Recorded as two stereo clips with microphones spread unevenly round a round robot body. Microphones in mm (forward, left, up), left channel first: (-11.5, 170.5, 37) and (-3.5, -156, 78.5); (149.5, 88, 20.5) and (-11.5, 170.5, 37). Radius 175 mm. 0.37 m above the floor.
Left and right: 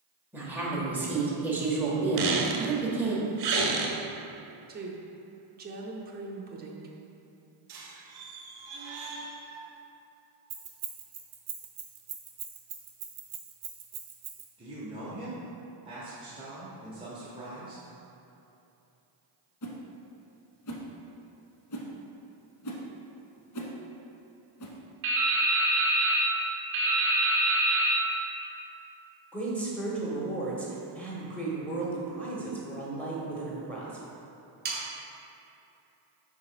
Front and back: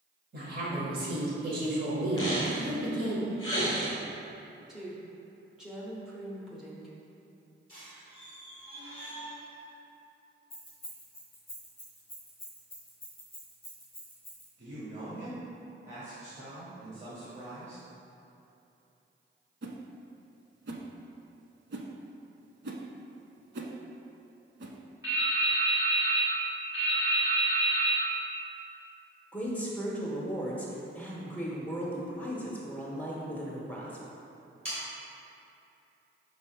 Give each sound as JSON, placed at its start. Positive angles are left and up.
{"t": 0.3, "sound": "a woman speaking", "azimuth_deg": 180, "distance_m": 1.4}
{"t": 2.2, "sound": "a squeak", "azimuth_deg": -105, "distance_m": 1.0}
{"t": 4.7, "sound": "a woman speaking", "azimuth_deg": -110, "distance_m": 0.8}
{"t": 7.7, "sound": "a squeak", "azimuth_deg": -135, "distance_m": 1.3}
{"t": 10.5, "sound": "keys jangling", "azimuth_deg": -115, "distance_m": 1.1}
{"t": 14.6, "sound": "a man speaking", "azimuth_deg": -165, "distance_m": 1.1}
{"t": 19.6, "sound": "a whoosh", "azimuth_deg": 130, "distance_m": 0.8}
{"t": 25.0, "sound": "dripping", "azimuth_deg": -125, "distance_m": 1.0}
{"t": 29.3, "sound": "a woman speaking", "azimuth_deg": 30, "distance_m": 1.3}
{"t": 34.6, "sound": "sawing", "azimuth_deg": -150, "distance_m": 1.5}